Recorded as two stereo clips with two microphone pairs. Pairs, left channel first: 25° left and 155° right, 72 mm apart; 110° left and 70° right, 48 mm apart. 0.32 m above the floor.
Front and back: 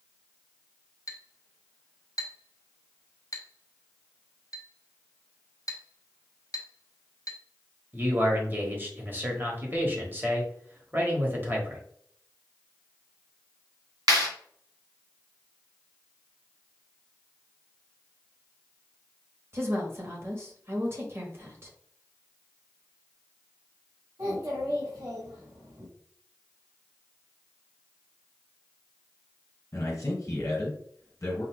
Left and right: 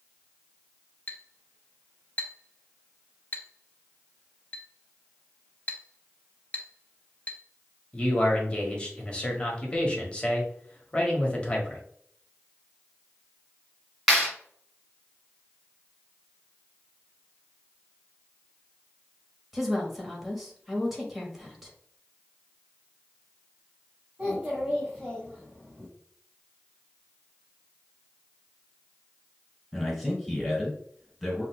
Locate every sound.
1.1 s a clink: 60° left, 0.8 m
7.9 s a man speaking: 165° left, 1.2 m
14.1 s a clap: 160° right, 2.5 m
19.5 s a woman speaking: 160° right, 1.2 m
24.2 s a child speaking: 140° right, 1.8 m
29.7 s a man speaking: 20° left, 1.8 m